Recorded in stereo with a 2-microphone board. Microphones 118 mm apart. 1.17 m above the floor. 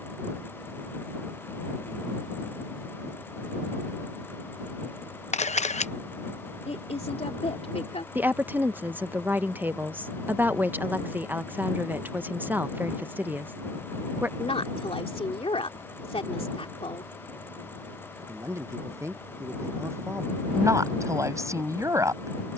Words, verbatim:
It isn't a bit because The appurtenances of the writing tables, about which Alexey Alexandrovitch was himself very fastidious, were not till I've seen Europe, said Miss Stackpole. The London people think he will be our father. Not till I've seen Europe,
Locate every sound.
5.3 s a camera shutter: 75° left (ahead or behind)
6.7 s a woman speaking: 65° left (ahead or behind)
8.2 s a woman speaking: 15° right (ahead or behind)
14.4 s a woman speaking: 55° left (ahead or behind)
18.3 s a man speaking: 25° right (ahead or behind)
20.5 s a woman speaking: 25° right (ahead or behind)